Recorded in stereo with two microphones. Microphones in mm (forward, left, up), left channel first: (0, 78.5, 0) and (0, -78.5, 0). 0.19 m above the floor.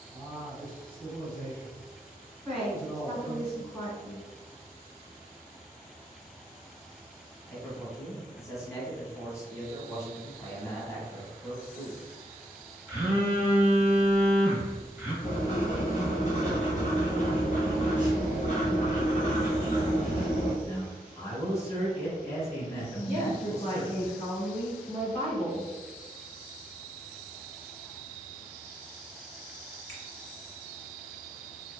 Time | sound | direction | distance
0.1 | a man speaking | centre (ahead or behind) | 1.1 m
2.5 | a woman speaking | 10° left (ahead or behind) | 1.3 m
7.5 | a man speaking | 20° left (ahead or behind) | 1.1 m
12.9 | a phone buzzing | 15° right (ahead or behind) | 1.3 m
15.2 | writing | 50° left (ahead or behind) | 1.0 m
20.6 | a man speaking | 20° left (ahead or behind) | 1.5 m
23.1 | a woman speaking | 35° left (ahead or behind) | 1.2 m
29.9 | a finger snap | 40° right (ahead or behind) | 1.4 m